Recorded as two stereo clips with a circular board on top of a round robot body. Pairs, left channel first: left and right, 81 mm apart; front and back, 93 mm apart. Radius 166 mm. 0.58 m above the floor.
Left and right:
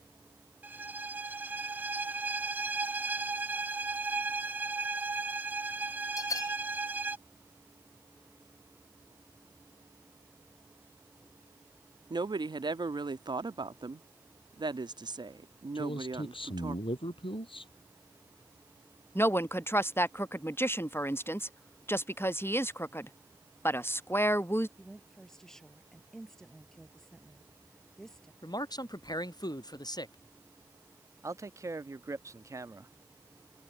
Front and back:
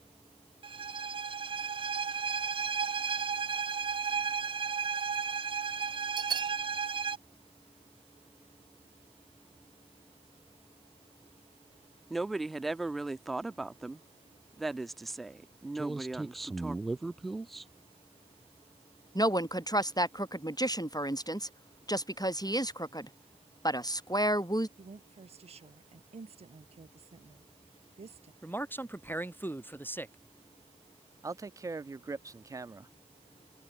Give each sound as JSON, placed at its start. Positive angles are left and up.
{"t": 0.6, "sound": "a violin", "azimuth_deg": -155}
{"t": 6.2, "sound": "a bell", "azimuth_deg": 140}
{"t": 12.1, "sound": "a woman speaking", "azimuth_deg": -90}
{"t": 15.8, "sound": "a man speaking", "azimuth_deg": 90}
{"t": 19.1, "sound": "a woman speaking", "azimuth_deg": 35}
{"t": 24.8, "sound": "a woman speaking", "azimuth_deg": 175}
{"t": 28.4, "sound": "a man speaking", "azimuth_deg": 65}
{"t": 31.2, "sound": "a man speaking", "azimuth_deg": -130}